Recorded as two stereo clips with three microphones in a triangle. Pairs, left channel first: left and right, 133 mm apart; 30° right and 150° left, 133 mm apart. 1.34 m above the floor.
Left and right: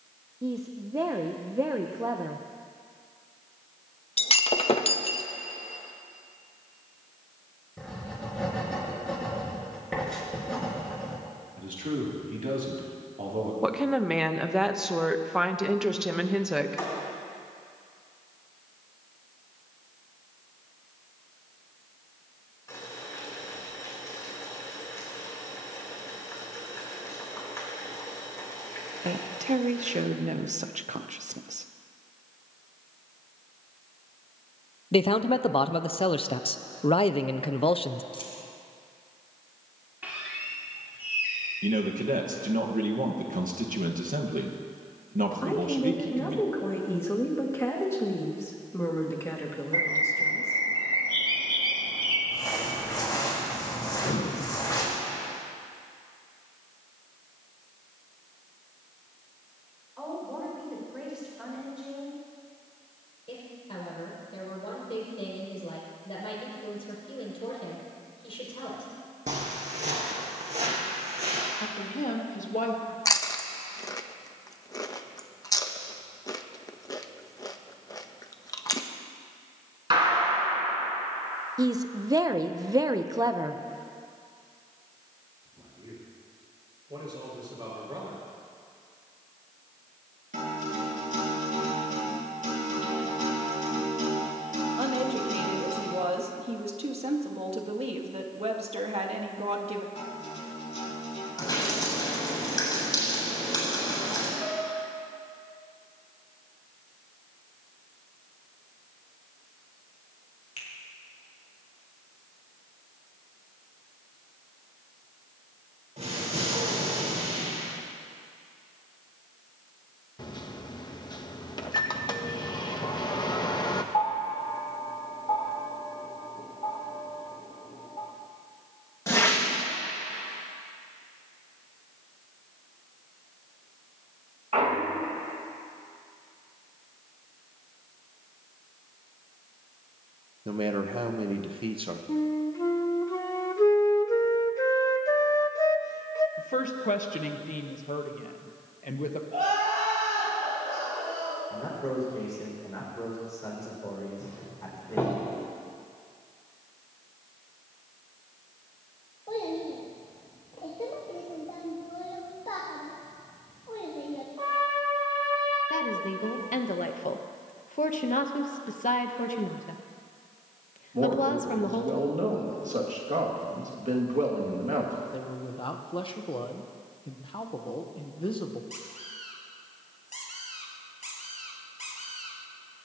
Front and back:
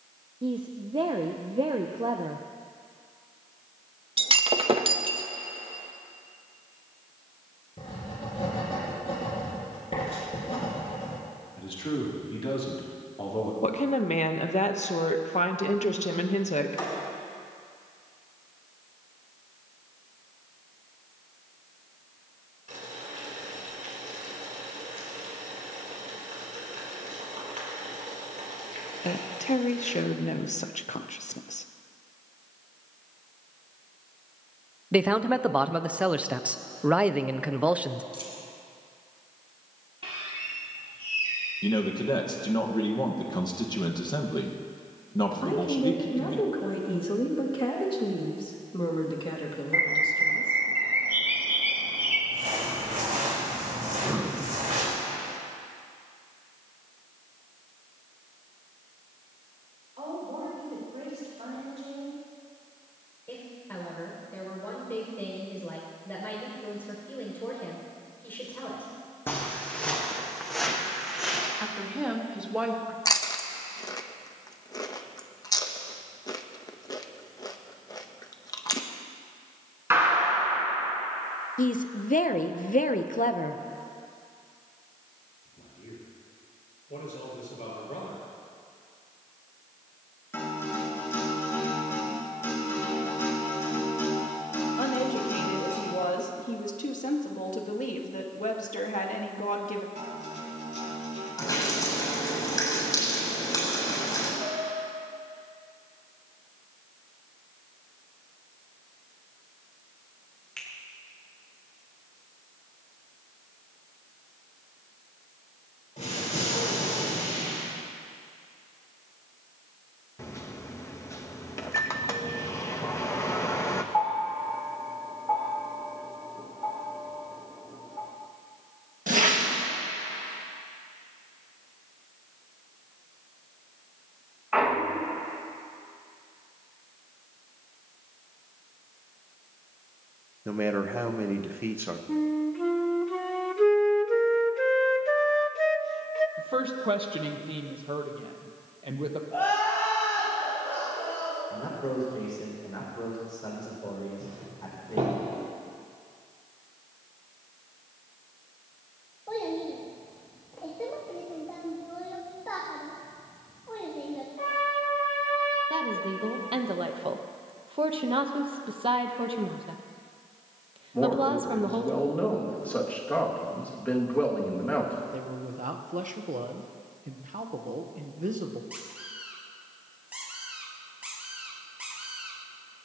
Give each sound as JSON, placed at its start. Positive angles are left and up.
{"t": 0.4, "sound": "a woman speaking", "azimuth_deg": -155, "distance_m": 0.7}
{"t": 4.2, "sound": "breaking glass", "azimuth_deg": 115, "distance_m": 0.7}
{"t": 7.8, "sound": "writing", "azimuth_deg": 5, "distance_m": 5.5}
{"t": 11.6, "sound": "a man speaking", "azimuth_deg": -75, "distance_m": 3.0}
{"t": 13.6, "sound": "a woman speaking", "azimuth_deg": -5, "distance_m": 1.0}
{"t": 16.8, "sound": "a thud", "azimuth_deg": 25, "distance_m": 3.5}
{"t": 22.7, "sound": "boiling", "azimuth_deg": 155, "distance_m": 4.0}
{"t": 29.0, "sound": "a woman speaking", "azimuth_deg": -60, "distance_m": 0.7}
{"t": 34.9, "sound": "a man speaking", "azimuth_deg": 75, "distance_m": 0.5}
{"t": 38.1, "sound": "a dropped coin", "azimuth_deg": 120, "distance_m": 1.8}
{"t": 40.0, "sound": "a squeak", "azimuth_deg": -165, "distance_m": 5.0}
{"t": 41.6, "sound": "a man speaking", "azimuth_deg": -90, "distance_m": 1.5}
{"t": 45.4, "sound": "a woman speaking", "azimuth_deg": 20, "distance_m": 2.0}
{"t": 49.7, "sound": "a bird", "azimuth_deg": -140, "distance_m": 2.5}
{"t": 52.3, "sound": "crumpling", "azimuth_deg": 150, "distance_m": 4.0}
{"t": 53.9, "sound": "breathing", "azimuth_deg": 75, "distance_m": 0.6}
{"t": 60.0, "sound": "a woman speaking", "azimuth_deg": -175, "distance_m": 6.0}
{"t": 63.3, "sound": "a woman speaking", "azimuth_deg": 45, "distance_m": 6.0}
{"t": 69.3, "sound": "footsteps", "azimuth_deg": -100, "distance_m": 3.0}
{"t": 71.6, "sound": "a woman speaking", "azimuth_deg": 70, "distance_m": 1.7}
{"t": 73.0, "sound": "chewing", "azimuth_deg": 30, "distance_m": 0.8}
{"t": 79.9, "sound": "a gunshot", "azimuth_deg": -140, "distance_m": 5.0}
{"t": 81.6, "sound": "a woman speaking", "azimuth_deg": -25, "distance_m": 0.8}
{"t": 85.5, "sound": "a man speaking", "azimuth_deg": -35, "distance_m": 6.0}
{"t": 90.3, "sound": "a guitar", "azimuth_deg": -100, "distance_m": 6.0}
{"t": 94.8, "sound": "a woman speaking", "azimuth_deg": -50, "distance_m": 1.7}
{"t": 100.0, "sound": "a guitar", "azimuth_deg": 125, "distance_m": 6.0}
{"t": 101.4, "sound": "dripping", "azimuth_deg": 30, "distance_m": 7.5}
{"t": 104.4, "sound": "a piano", "azimuth_deg": -170, "distance_m": 1.9}
{"t": 110.6, "sound": "a finger snap", "azimuth_deg": 55, "distance_m": 4.5}
{"t": 116.0, "sound": "an explosion", "azimuth_deg": -55, "distance_m": 4.5}
{"t": 120.2, "sound": "a microwave", "azimuth_deg": 35, "distance_m": 0.8}
{"t": 123.9, "sound": "a bell", "azimuth_deg": 45, "distance_m": 3.5}
{"t": 129.1, "sound": "a whoosh", "azimuth_deg": 160, "distance_m": 1.9}
{"t": 134.5, "sound": "a clunk", "azimuth_deg": -125, "distance_m": 2.0}
{"t": 140.4, "sound": "a man speaking", "azimuth_deg": -135, "distance_m": 1.0}
{"t": 142.1, "sound": "a flute", "azimuth_deg": 55, "distance_m": 0.6}
{"t": 146.4, "sound": "a woman speaking", "azimuth_deg": 105, "distance_m": 1.1}
{"t": 149.3, "sound": "crying", "azimuth_deg": -100, "distance_m": 7.0}
{"t": 151.5, "sound": "a man speaking", "azimuth_deg": 25, "distance_m": 6.0}
{"t": 154.2, "sound": "a doorbell", "azimuth_deg": 160, "distance_m": 5.5}
{"t": 159.3, "sound": "a child speaking", "azimuth_deg": 40, "distance_m": 1.7}
{"t": 164.4, "sound": "a trumpet", "azimuth_deg": -40, "distance_m": 6.5}
{"t": 165.7, "sound": "a woman speaking", "azimuth_deg": 105, "distance_m": 1.0}
{"t": 170.9, "sound": "a man speaking", "azimuth_deg": -110, "distance_m": 2.0}
{"t": 175.1, "sound": "a man speaking", "azimuth_deg": 140, "distance_m": 1.0}
{"t": 178.7, "sound": "a squeak", "azimuth_deg": 70, "distance_m": 3.0}